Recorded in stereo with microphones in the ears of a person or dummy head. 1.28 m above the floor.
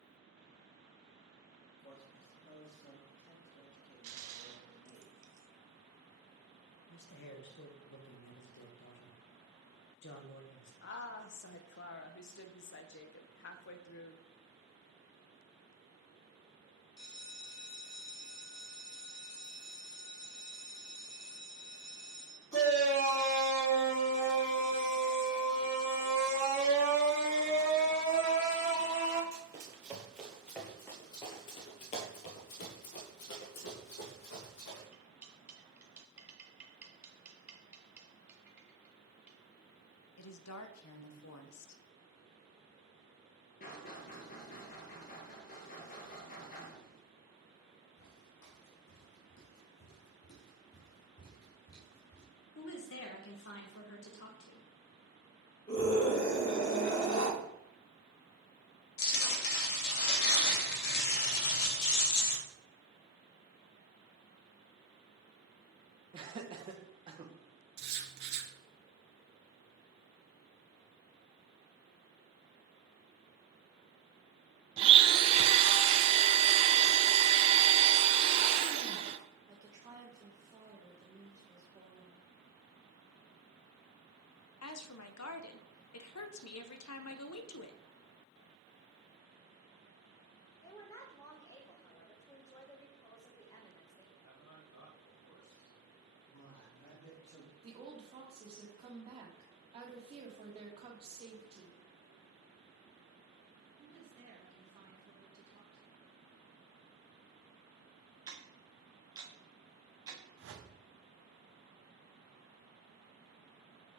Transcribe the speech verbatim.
was disposed of Mister Hare is still looking at his daughter, John Williams. Ah, sighed Clara, who stood beside Jacob, halfway through. It is dark here in the forest. Who is there I can find for her to talk to? As for my garden, it hurts me every time I go into it. They were not long able, however, to enjoy the repose of the eminence they had. Not, not, of course. Why, I bet so. The old foxes have come back, out of fear for their cub's safety. Who is there I can find for her to talk to?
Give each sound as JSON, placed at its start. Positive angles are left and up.
{"t": 1.8, "sound": "a man speaking", "side_deg": 35, "distance_m": 2.0}
{"t": 4.0, "sound": "a gunshot", "side_deg": -40, "distance_m": 0.9}
{"t": 6.9, "sound": "a man speaking", "side_deg": 55, "distance_m": 1.0}
{"t": 10.8, "sound": "a woman speaking", "side_deg": 55, "distance_m": 0.7}
{"t": 17.0, "sound": "a bell", "side_deg": 25, "distance_m": 1.3}
{"t": 22.5, "sound": "a shout", "side_deg": 40, "distance_m": 2.5}
{"t": 29.3, "sound": "running footsteps", "side_deg": -20, "distance_m": 1.7}
{"t": 34.9, "sound": "cutlery clinking", "side_deg": -10, "distance_m": 1.0}
{"t": 40.2, "sound": "a woman speaking", "side_deg": 90, "distance_m": 0.7}
{"t": 43.6, "sound": "knocking", "side_deg": 45, "distance_m": 1.4}
{"t": 48.0, "sound": "footsteps", "side_deg": 65, "distance_m": 3.0}
{"t": 52.5, "sound": "a woman speaking", "side_deg": 65, "distance_m": 1.1}
{"t": 55.7, "sound": "a scream", "side_deg": 25, "distance_m": 2.5}
{"t": 59.0, "sound": "tearing paper", "side_deg": 55, "distance_m": 1.9}
{"t": 66.1, "sound": "laughter", "side_deg": -25, "distance_m": 1.2}
{"t": 67.8, "sound": "writing", "side_deg": -55, "distance_m": 1.6}
{"t": 74.8, "sound": "a blender", "side_deg": -35, "distance_m": 0.7}
{"t": 79.5, "sound": "a woman speaking", "side_deg": -20, "distance_m": 1.5}
{"t": 84.6, "sound": "a woman speaking", "side_deg": 80, "distance_m": 0.7}
{"t": 90.6, "sound": "a woman speaking", "side_deg": 20, "distance_m": 1.1}
{"t": 94.2, "sound": "a man speaking", "side_deg": 70, "distance_m": 3.0}
{"t": 96.3, "sound": "a man speaking", "side_deg": 50, "distance_m": 3.0}
{"t": 97.6, "sound": "a woman speaking", "side_deg": -30, "distance_m": 1.6}
{"t": 103.8, "sound": "a woman speaking", "side_deg": -30, "distance_m": 1.5}
{"t": 108.3, "sound": "ticking", "side_deg": -20, "distance_m": 1.1}
{"t": 110.4, "sound": "a whoosh", "side_deg": -65, "distance_m": 0.9}